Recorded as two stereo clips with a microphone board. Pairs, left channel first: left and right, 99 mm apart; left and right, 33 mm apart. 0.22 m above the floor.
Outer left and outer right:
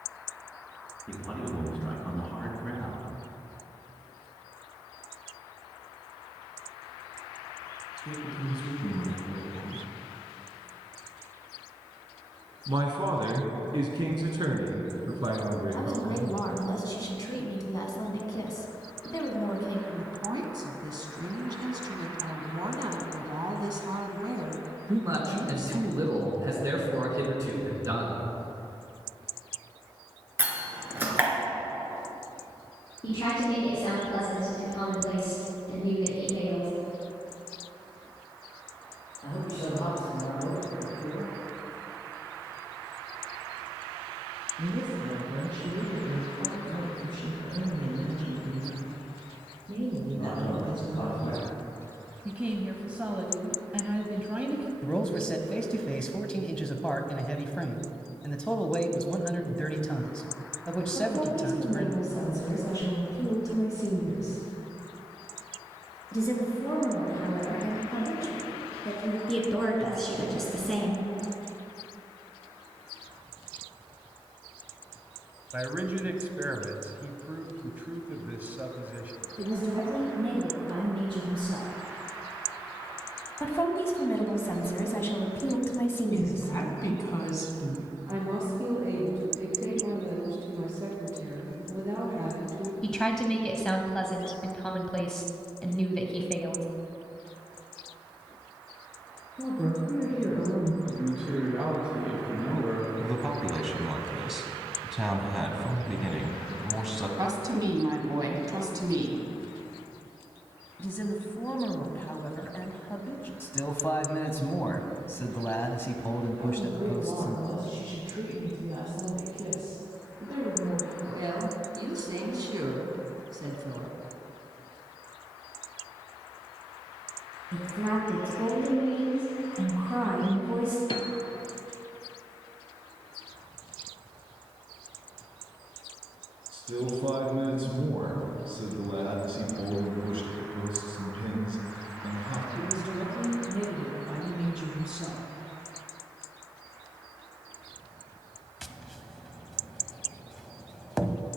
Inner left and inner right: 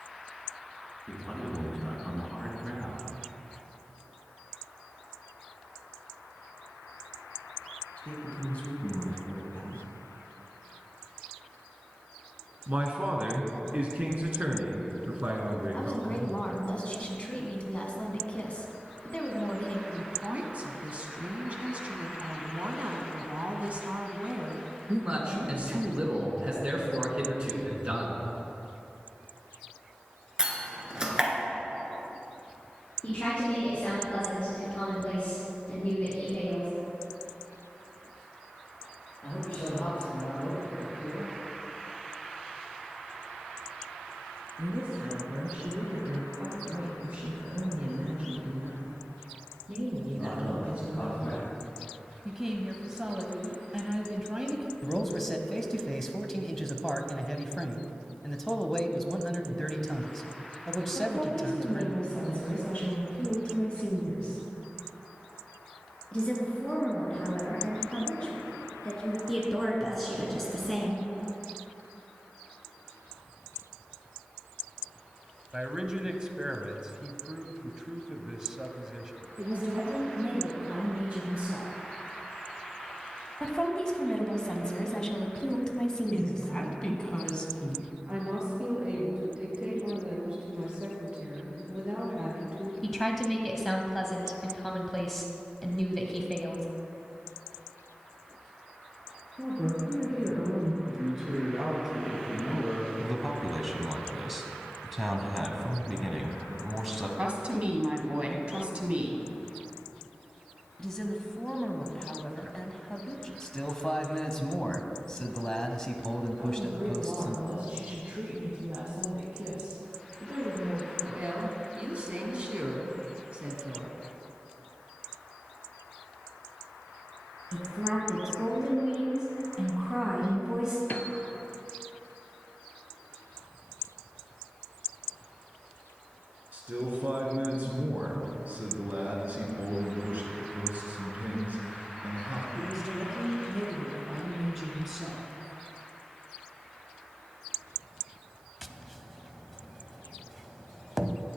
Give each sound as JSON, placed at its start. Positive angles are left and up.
{"t": 1.1, "sound": "a man speaking", "side_deg": 10, "distance_m": 3.0}
{"t": 8.0, "sound": "a man speaking", "side_deg": 45, "distance_m": 2.0}
{"t": 12.7, "sound": "a man speaking", "side_deg": -50, "distance_m": 2.0}
{"t": 15.7, "sound": "a woman speaking", "side_deg": 40, "distance_m": 2.0}
{"t": 19.9, "sound": "a woman speaking", "side_deg": -45, "distance_m": 1.5}
{"t": 24.9, "sound": "a man speaking", "side_deg": -35, "distance_m": 3.0}
{"t": 30.4, "sound": "a door slam", "side_deg": -20, "distance_m": 2.5}
{"t": 33.0, "sound": "a woman speaking", "side_deg": 55, "distance_m": 5.0}
{"t": 39.2, "sound": "a man speaking", "side_deg": 45, "distance_m": 4.5}
{"t": 44.6, "sound": "a woman speaking", "side_deg": -50, "distance_m": 3.0}
{"t": 50.2, "sound": "a man speaking", "side_deg": 65, "distance_m": 3.5}
{"t": 52.2, "sound": "a woman speaking", "side_deg": -15, "distance_m": 1.1}
{"t": 54.8, "sound": "a man speaking", "side_deg": 10, "distance_m": 1.0}
{"t": 61.0, "sound": "a woman speaking", "side_deg": 35, "distance_m": 5.0}
{"t": 66.1, "sound": "a woman speaking", "side_deg": 35, "distance_m": 3.5}
{"t": 69.3, "sound": "a woman speaking", "side_deg": 5, "distance_m": 2.0}
{"t": 75.5, "sound": "a man speaking", "side_deg": -20, "distance_m": 1.0}
{"t": 79.4, "sound": "a woman speaking", "side_deg": -55, "distance_m": 3.5}
{"t": 83.4, "sound": "a woman speaking", "side_deg": 25, "distance_m": 1.5}
{"t": 86.1, "sound": "a woman speaking", "side_deg": 30, "distance_m": 1.8}
{"t": 88.1, "sound": "a woman speaking", "side_deg": -30, "distance_m": 4.5}
{"t": 92.8, "sound": "a woman speaking", "side_deg": 5, "distance_m": 1.0}
{"t": 99.4, "sound": "a woman speaking", "side_deg": 0, "distance_m": 3.0}
{"t": 100.8, "sound": "a man speaking", "side_deg": -10, "distance_m": 3.0}
{"t": 103.0, "sound": "a man speaking", "side_deg": -5, "distance_m": 1.5}
{"t": 107.2, "sound": "a woman speaking", "side_deg": -40, "distance_m": 1.7}
{"t": 110.8, "sound": "a woman speaking", "side_deg": 20, "distance_m": 1.2}
{"t": 113.4, "sound": "a man speaking", "side_deg": 25, "distance_m": 1.1}
{"t": 116.4, "sound": "a woman speaking", "side_deg": -45, "distance_m": 3.5}
{"t": 121.1, "sound": "a woman speaking", "side_deg": -45, "distance_m": 1.8}
{"t": 127.5, "sound": "a woman speaking", "side_deg": -20, "distance_m": 2.0}
{"t": 130.9, "sound": "a piano", "side_deg": 60, "distance_m": 0.9}
{"t": 136.5, "sound": "a man speaking", "side_deg": -65, "distance_m": 2.5}
{"t": 142.5, "sound": "a woman speaking", "side_deg": -10, "distance_m": 3.0}
{"t": 148.6, "sound": "tapping", "side_deg": 0, "distance_m": 0.6}